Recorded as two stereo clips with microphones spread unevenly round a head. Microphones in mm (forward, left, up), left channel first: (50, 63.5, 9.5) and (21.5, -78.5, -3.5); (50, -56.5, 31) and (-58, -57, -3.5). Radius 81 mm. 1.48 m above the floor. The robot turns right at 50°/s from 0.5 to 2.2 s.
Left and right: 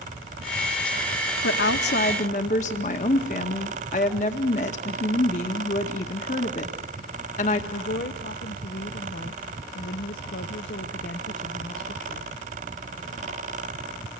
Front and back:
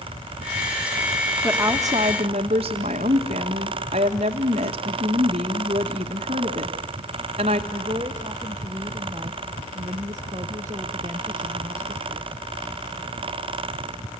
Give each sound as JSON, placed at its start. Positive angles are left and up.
{"t": 1.4, "sound": "a woman speaking", "azimuth_deg": 90, "distance_m": 1.9}
{"t": 7.7, "sound": "a woman speaking", "azimuth_deg": 120, "distance_m": 1.1}